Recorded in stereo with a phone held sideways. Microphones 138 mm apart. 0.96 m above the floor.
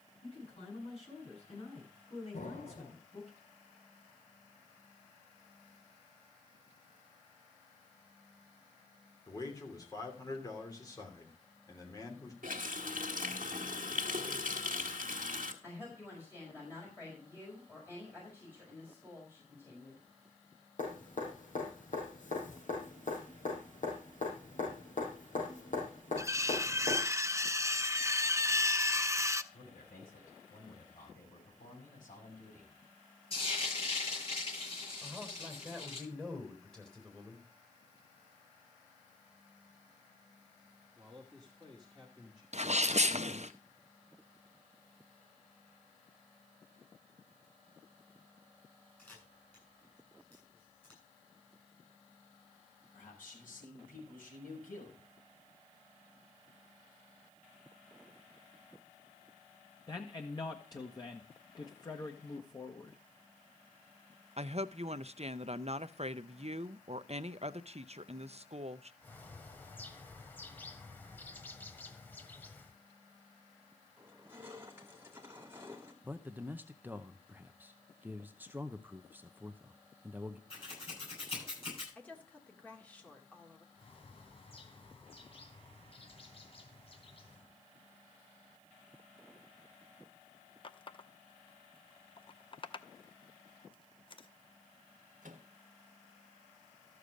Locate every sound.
0.2 s a man speaking: 45° left (ahead or behind), 7.5 m
2.3 s an explosion: 90° left, 2.5 m
9.3 s a man speaking: 25° left (ahead or behind), 3 m
12.4 s a running tap: 85° right, 1.6 m
15.6 s a woman speaking: 20° left (ahead or behind), 5 m
20.8 s dripping: 65° left (ahead or behind), 5 m
26.2 s cutlery clinking: 20° right (ahead or behind), 0.5 m
29.5 s a man speaking: 75° left (ahead or behind), 5.5 m
33.3 s frying: 45° left (ahead or behind), 10 m
35.0 s a man speaking: 5° left (ahead or behind), 3.5 m
41.0 s a man speaking: centre (ahead or behind), 2 m
42.5 s a sneeze: 55° right (ahead or behind), 0.7 m
49.0 s a camera shutter: 15° left (ahead or behind), 9 m
52.9 s a man speaking: 75° left (ahead or behind), 5 m
59.9 s a man speaking: 30° left (ahead or behind), 1.2 m
64.4 s a woman speaking: 50° right (ahead or behind), 0.5 m
69.0 s a bird: 15° left (ahead or behind), 1.6 m
74.0 s crushing: 15° right (ahead or behind), 2 m
76.0 s a man speaking: 15° right (ahead or behind), 0.7 m
80.5 s scissors: 40° left (ahead or behind), 8.5 m
82.0 s a woman speaking: 10° left (ahead or behind), 2.5 m
83.8 s a bird: 45° left (ahead or behind), 3 m
90.6 s a running tap: 40° left (ahead or behind), 0.6 m
95.2 s a microwave: 70° right (ahead or behind), 1.5 m